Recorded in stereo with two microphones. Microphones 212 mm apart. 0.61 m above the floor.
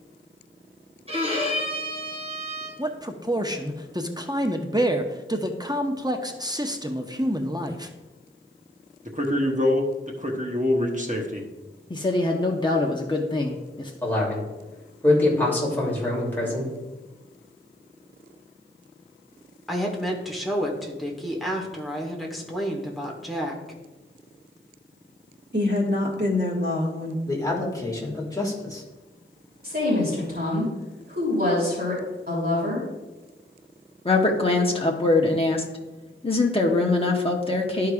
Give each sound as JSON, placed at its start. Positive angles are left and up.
{"t": 1.1, "sound": "a violin", "side_deg": -30, "distance_m": 1.6}
{"t": 2.8, "sound": "a man speaking", "side_deg": -20, "distance_m": 0.6}
{"t": 9.1, "sound": "a man speaking", "side_deg": -35, "distance_m": 1.0}
{"t": 11.9, "sound": "a man speaking", "side_deg": 20, "distance_m": 0.6}
{"t": 14.0, "sound": "a man speaking", "side_deg": 10, "distance_m": 2.5}
{"t": 19.7, "sound": "a woman speaking", "side_deg": 0, "distance_m": 1.3}
{"t": 25.5, "sound": "a woman speaking", "side_deg": -55, "distance_m": 1.7}
{"t": 27.3, "sound": "a man speaking", "side_deg": 15, "distance_m": 2.0}
{"t": 29.6, "sound": "a woman speaking", "side_deg": -45, "distance_m": 3.0}
{"t": 34.0, "sound": "a woman speaking", "side_deg": 25, "distance_m": 0.9}